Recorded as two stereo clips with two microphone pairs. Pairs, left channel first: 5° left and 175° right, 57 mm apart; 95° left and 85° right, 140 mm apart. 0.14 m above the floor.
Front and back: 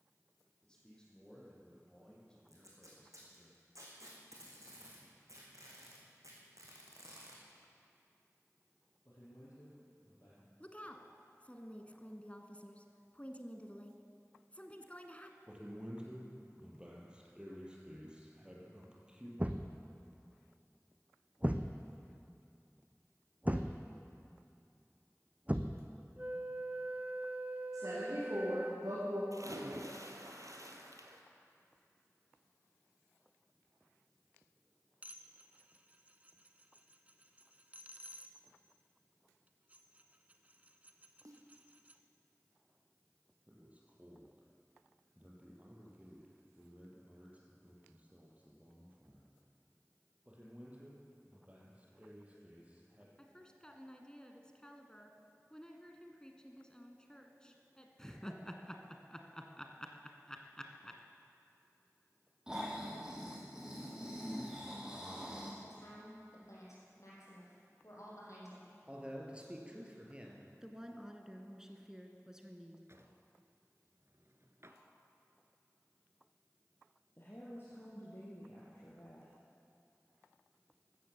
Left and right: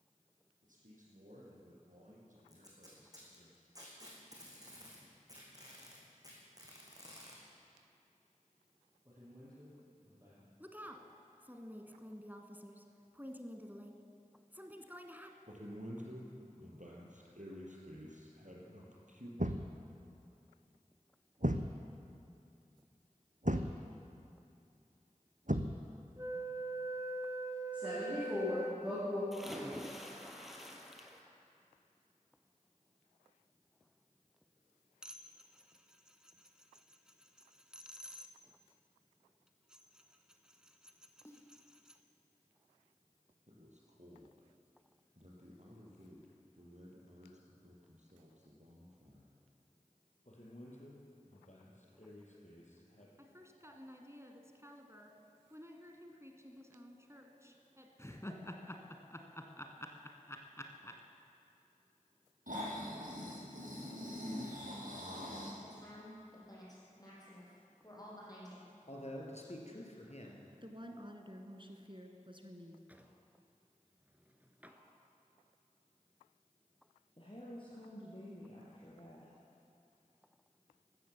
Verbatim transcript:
speaks more than the volumes of your praise. But in winter, the land... Look out! Suddenly exclaimed the officers, pointing into the lake. Something's going to happen. But in winter, the vast airy space had a peculiar... seventy-four, Book One. When I heard him preach in his own church at... Town, the plant, Maximus were all behind him. Although, to speak truth for him, the one auditor whom she feared was her niece. The hair was combed daily after that.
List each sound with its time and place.
0.6 s a man speaking: 70° right, 5 m
2.5 s tape being pulled: 150° right, 4 m
9.1 s a man speaking: 20° right, 5.5 m
10.6 s a woman speaking: 25° right, 1.1 m
15.5 s a man speaking: 100° right, 3.5 m
19.4 s a thud: 110° right, 1.0 m
26.2 s a flute: 135° right, 1.1 m
27.7 s a woman speaking: 165° right, 6 m
29.3 s a splash: 175° right, 1.7 m
35.0 s dishes clattering: 165° right, 0.8 m
41.2 s a snare drum: 165° left, 2.5 m
43.5 s a man speaking: 110° right, 3.5 m
50.2 s a man speaking: 120° left, 4 m
53.2 s a woman speaking: 50° right, 1.5 m
58.0 s laughter: 70° left, 1.1 m
62.5 s snoring: 95° right, 4 m
65.6 s a woman speaking: 35° left, 5.5 m
68.9 s a man speaking: 120° left, 3 m
70.5 s a woman speaking: 100° right, 1.3 m
72.9 s a drawer: 160° right, 1.2 m
77.2 s a woman speaking: 50° left, 3 m